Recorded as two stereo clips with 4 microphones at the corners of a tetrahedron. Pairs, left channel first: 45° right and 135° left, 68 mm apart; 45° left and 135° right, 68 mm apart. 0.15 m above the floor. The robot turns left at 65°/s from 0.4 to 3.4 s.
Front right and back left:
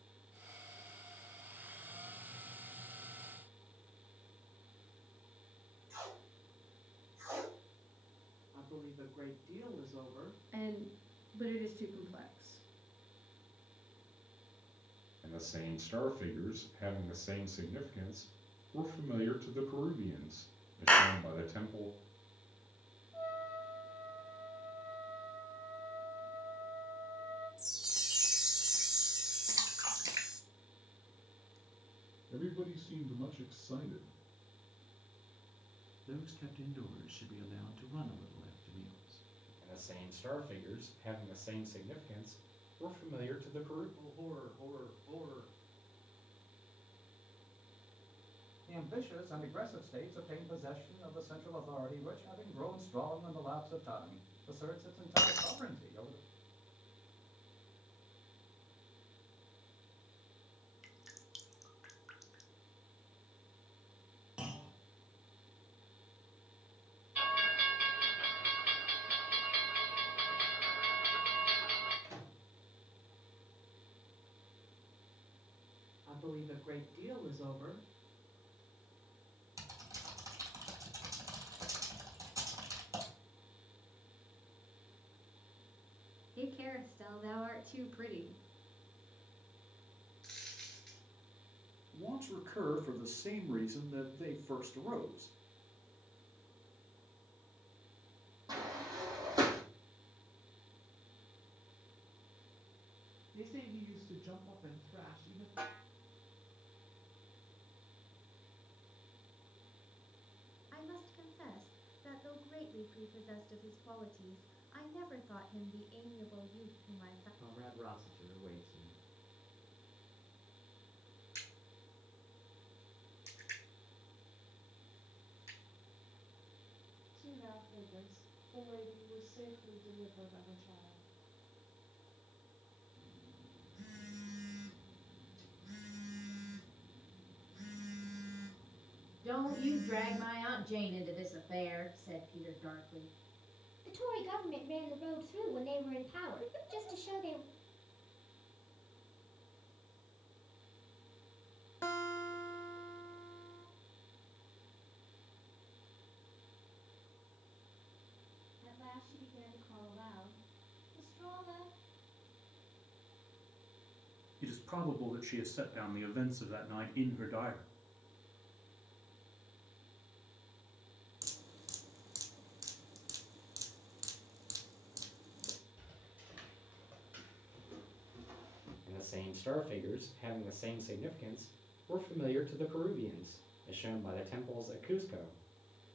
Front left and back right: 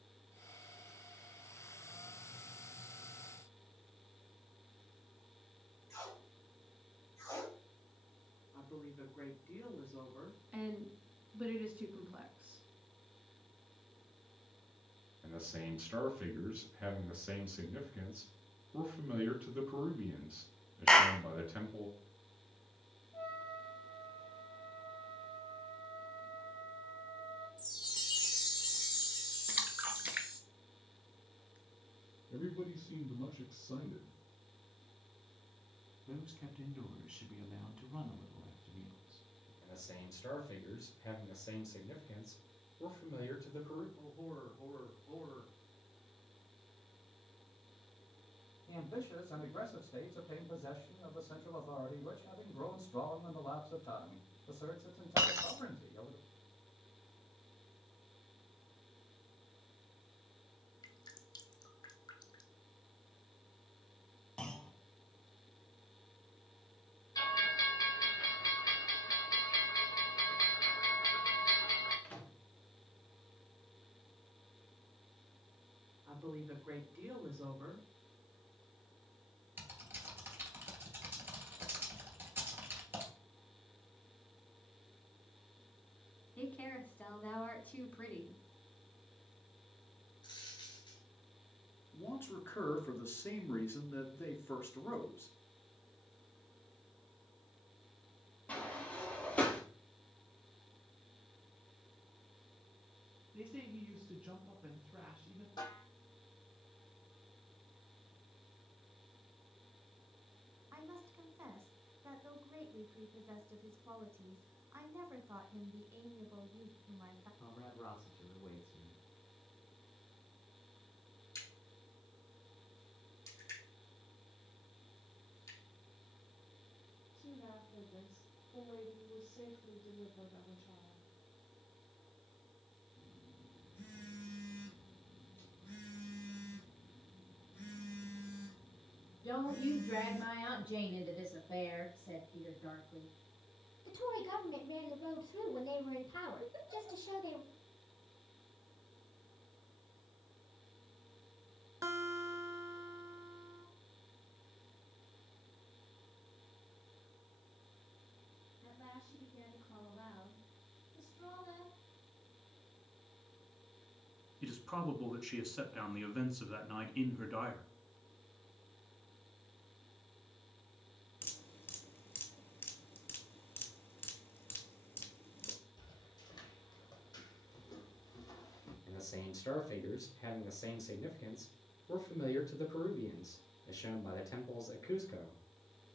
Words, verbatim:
I believe a great deal is over. And, but it is too complex. And the same star figures, having the same significance, were familiar to the Peruvians, as shown by the temple. Everybody seemed much excited. Those kept indoors should be allowed to run a little after meals. And the same star figures, having the same significance, were familiar to the Peruvians. Oh, horror, horror, horror. The ambitious and aggressive states obtained possession of the central authority, which, having grown strong in the lapse of time, asserts its entire sovereignty over the... I believe a great deal is over. Hey, Caristelle, thou art too pretty. Wants recur for the same reason that they first arose. They say he used to jump up and thrash even... I must confess that though greatly prepossessed of his qualities, I never thought him the amiable youth whom I found. Comrade Rossiter awaits me. Soon after this, the lady was safely delivered of a child. Don't you drag my Aunt Jane into this affair, said Peter darkly. The Tory government ran the road through when they were in power, just to show they... At last she began to call aloud. Estralla! It is probable that she has set down the events of that night in her diary. The same star figures, having the same significance, were familiar to the Peruvians, as shown by the temples at Cuzco.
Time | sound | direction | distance
5.9 | tape being pulled | 85° left | 3.5 m
8.5 | a woman speaking | 105° left | 3 m
10.5 | a woman speaking | 165° left | 1.5 m
15.2 | a man speaking | 160° left | 2 m
20.9 | a clap | 10° right | 1.0 m
23.1 | a trumpet | 95° left | 3 m
27.6 | a chime | 55° left | 0.9 m
29.5 | a splash | 160° left | 0.9 m
32.3 | a man speaking | 55° left | 4 m
36.1 | a man speaking | straight behind | 1.2 m
39.6 | a man speaking | 75° left | 3 m
44.0 | a man speaking | 110° left | 3 m
48.7 | a man speaking | 70° left | 4.5 m
55.2 | breaking glass | 90° right | 0.7 m
60.8 | dripping | 50° left | 0.9 m
64.4 | a clunk | 100° left | 1.1 m
67.2 | a bell | 70° left | 3 m
72.0 | a microwave | 110° left | 2 m
76.1 | a woman speaking | 175° left | 2.5 m
79.6 | typing on a keyboard | 170° left | 1.8 m
86.4 | a woman speaking | 95° left | 1.4 m
90.2 | a dropped coin | 45° left | 2.0 m
91.9 | a man speaking | 95° left | 1.9 m
98.5 | a sliding door | 115° left | 2.5 m
103.3 | a woman speaking | 160° left | 1.7 m
105.6 | a snare drum | 65° left | 3.5 m
110.7 | a woman speaking | 115° right | 1.2 m
117.4 | a man speaking | 75° left | 1.3 m
121.3 | a crack | 85° left | 3.5 m
127.2 | a woman speaking | 85° left | 3 m
133.0 | a phone buzzing | 105° left | 3 m
139.2 | a woman speaking | 60° left | 4.5 m
143.8 | a woman speaking | 50° left | 3.5 m
146.4 | a giggle | 130° right | 1.4 m
151.8 | a guitar | 95° right | 0.6 m
158.6 | a woman speaking | 85° left | 3 m
164.4 | a man speaking | 140° left | 1.6 m
171.2 | dripping | 105° left | 0.9 m
175.8 | footsteps | 65° left | 3.5 m
178.9 | a man speaking | 75° left | 2 m